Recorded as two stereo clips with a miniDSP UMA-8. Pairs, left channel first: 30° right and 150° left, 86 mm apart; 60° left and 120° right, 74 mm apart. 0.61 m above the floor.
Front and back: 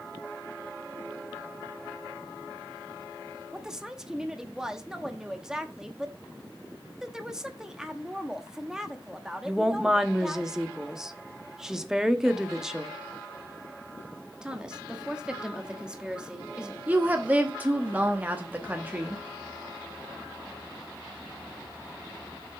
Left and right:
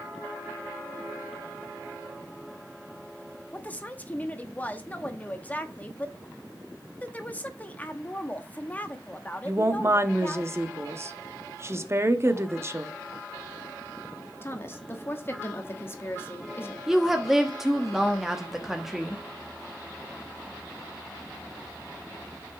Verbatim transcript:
What the science community was, no one knew exactly, but th there was something abnormal, fanatical about it. You won't no mind Musa's equals. She's very good to the children. Thomas, the fourth victim of the conspiracy, is... You have lived too long out of the country.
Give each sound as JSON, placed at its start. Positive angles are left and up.
{"t": 3.5, "sound": "a woman speaking", "azimuth_deg": 80, "distance_m": 0.8}
{"t": 9.4, "sound": "a woman speaking", "azimuth_deg": -130, "distance_m": 0.8}
{"t": 14.4, "sound": "a woman speaking", "azimuth_deg": 80, "distance_m": 1.2}
{"t": 16.9, "sound": "a woman speaking", "azimuth_deg": 165, "distance_m": 0.8}